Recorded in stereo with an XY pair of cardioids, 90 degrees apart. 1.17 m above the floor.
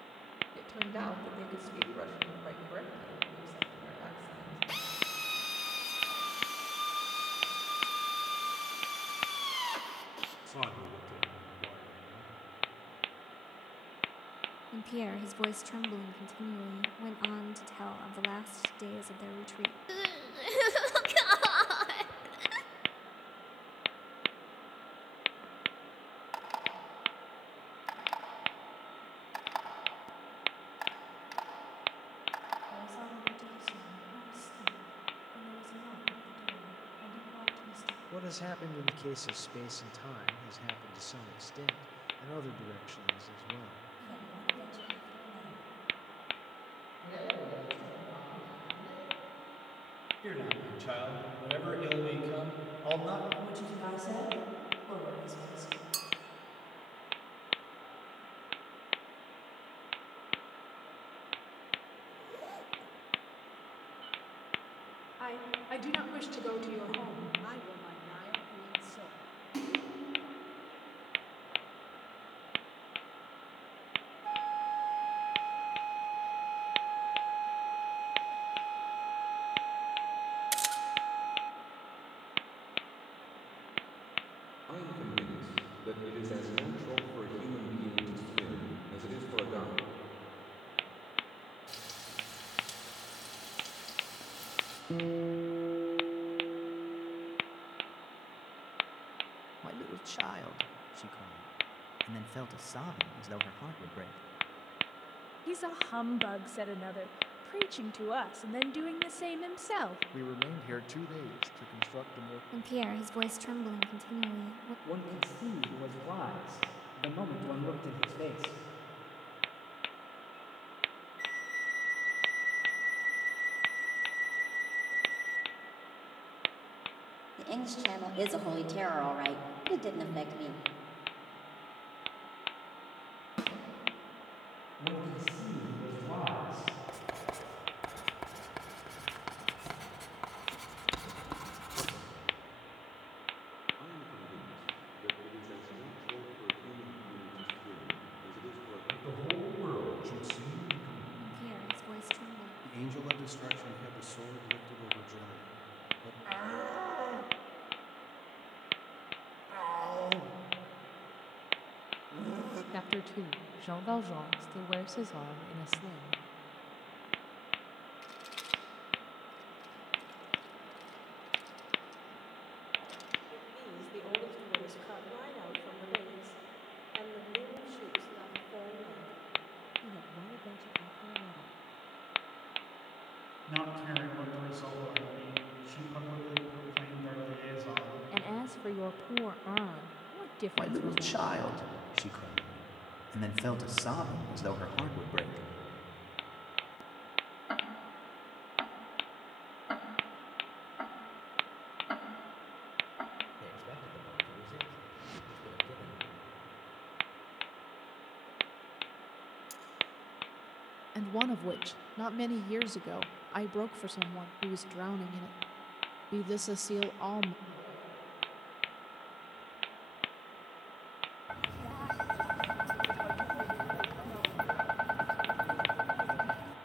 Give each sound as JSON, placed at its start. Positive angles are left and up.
{"t": 0.6, "sound": "a woman speaking", "azimuth_deg": 5, "distance_m": 3.5}
{"t": 4.7, "sound": "a drill", "azimuth_deg": 35, "distance_m": 2.5}
{"t": 10.5, "sound": "a man speaking", "azimuth_deg": 55, "distance_m": 3.0}
{"t": 14.7, "sound": "a woman speaking", "azimuth_deg": 30, "distance_m": 0.7}
{"t": 19.9, "sound": "crying", "azimuth_deg": 15, "distance_m": 0.8}
{"t": 26.3, "sound": "an alarm clock", "azimuth_deg": 0, "distance_m": 3.5}
{"t": 32.7, "sound": "a woman speaking", "azimuth_deg": 20, "distance_m": 6.5}
{"t": 38.1, "sound": "a man speaking", "azimuth_deg": 15, "distance_m": 1.0}
{"t": 44.0, "sound": "a woman speaking", "azimuth_deg": -10, "distance_m": 8.0}
{"t": 47.0, "sound": "a man speaking", "azimuth_deg": 60, "distance_m": 9.5}
{"t": 50.2, "sound": "a man speaking", "azimuth_deg": 15, "distance_m": 7.5}
{"t": 53.3, "sound": "a woman speaking", "azimuth_deg": 60, "distance_m": 10.0}
{"t": 55.9, "sound": "a clink", "azimuth_deg": -35, "distance_m": 0.8}
{"t": 62.1, "sound": "a zipper", "azimuth_deg": 5, "distance_m": 1.2}
{"t": 65.2, "sound": "a woman speaking", "azimuth_deg": 30, "distance_m": 4.0}
{"t": 67.4, "sound": "a woman speaking", "azimuth_deg": 15, "distance_m": 2.0}
{"t": 69.5, "sound": "a splash", "azimuth_deg": 10, "distance_m": 8.5}
{"t": 74.2, "sound": "a flute", "azimuth_deg": -60, "distance_m": 0.9}
{"t": 80.5, "sound": "a camera shutter", "azimuth_deg": -25, "distance_m": 1.1}
{"t": 84.7, "sound": "a man speaking", "azimuth_deg": 0, "distance_m": 4.0}
{"t": 91.7, "sound": "frying", "azimuth_deg": 25, "distance_m": 4.5}
{"t": 94.9, "sound": "a guitar", "azimuth_deg": 10, "distance_m": 1.5}
{"t": 99.6, "sound": "a man speaking", "azimuth_deg": 10, "distance_m": 0.7}
{"t": 105.5, "sound": "a woman speaking", "azimuth_deg": 10, "distance_m": 0.5}
{"t": 110.1, "sound": "a man speaking", "azimuth_deg": 55, "distance_m": 0.6}
{"t": 112.5, "sound": "a woman speaking", "azimuth_deg": -35, "distance_m": 0.7}
{"t": 114.8, "sound": "a man speaking", "azimuth_deg": 65, "distance_m": 1.6}
{"t": 121.2, "sound": "a flute", "azimuth_deg": 15, "distance_m": 1.2}
{"t": 127.4, "sound": "a woman speaking", "azimuth_deg": -10, "distance_m": 3.0}
{"t": 133.4, "sound": "a snare drum", "azimuth_deg": 20, "distance_m": 4.5}
{"t": 134.8, "sound": "a man speaking", "azimuth_deg": 45, "distance_m": 7.0}
{"t": 136.9, "sound": "writing", "azimuth_deg": 10, "distance_m": 2.0}
{"t": 143.8, "sound": "a man speaking", "azimuth_deg": 20, "distance_m": 3.0}
{"t": 148.9, "sound": "a man speaking", "azimuth_deg": -20, "distance_m": 6.5}
{"t": 151.2, "sound": "a woman speaking", "azimuth_deg": 0, "distance_m": 2.0}
{"t": 152.6, "sound": "a man speaking", "azimuth_deg": 30, "distance_m": 2.5}
{"t": 156.2, "sound": "a shout", "azimuth_deg": -55, "distance_m": 1.4}
{"t": 162.7, "sound": "a woman speaking", "azimuth_deg": 25, "distance_m": 1.0}
{"t": 168.0, "sound": "a rattle", "azimuth_deg": 60, "distance_m": 1.5}
{"t": 173.3, "sound": "a woman speaking", "azimuth_deg": 10, "distance_m": 4.5}
{"t": 179.8, "sound": "a woman speaking", "azimuth_deg": 5, "distance_m": 0.6}
{"t": 183.5, "sound": "a man speaking", "azimuth_deg": -10, "distance_m": 7.5}
{"t": 188.1, "sound": "a woman speaking", "azimuth_deg": 15, "distance_m": 0.9}
{"t": 190.6, "sound": "a man speaking", "azimuth_deg": 40, "distance_m": 2.5}
{"t": 197.5, "sound": "ticking", "azimuth_deg": 15, "distance_m": 2.0}
{"t": 203.4, "sound": "a man speaking", "azimuth_deg": 25, "distance_m": 3.5}
{"t": 204.9, "sound": "a whoosh", "azimuth_deg": -20, "distance_m": 0.8}
{"t": 209.5, "sound": "cutlery clinking", "azimuth_deg": 20, "distance_m": 1.6}
{"t": 210.9, "sound": "a woman speaking", "azimuth_deg": 0, "distance_m": 0.5}
{"t": 217.4, "sound": "laughter", "azimuth_deg": 70, "distance_m": 8.0}
{"t": 221.3, "sound": "tapping", "azimuth_deg": 5, "distance_m": 0.7}